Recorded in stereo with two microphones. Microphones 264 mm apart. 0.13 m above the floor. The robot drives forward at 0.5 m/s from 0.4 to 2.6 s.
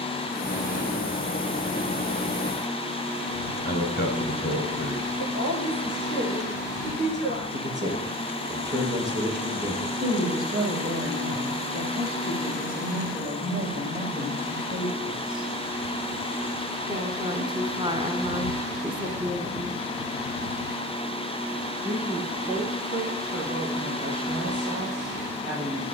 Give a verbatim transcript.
I looked up and told her. If all this is true, you did your own. You can say it. Turn on inspiration again. Food is well aware of that most people is a matter of more than having focus. Don't go too far, Emma. Disappear. We can both wait for a little professional sauce. I mean,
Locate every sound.
3.6 s a man speaking: 35° left (ahead or behind), 2.5 m
5.2 s a woman speaking: 45° right (ahead or behind), 6 m
7.5 s a man speaking: 45° right (ahead or behind), 4 m
10.0 s a woman speaking: 50° right (ahead or behind), 4 m
16.9 s a woman speaking: 20° right (ahead or behind), 1.2 m
21.8 s a woman speaking: 45° right (ahead or behind), 7.5 m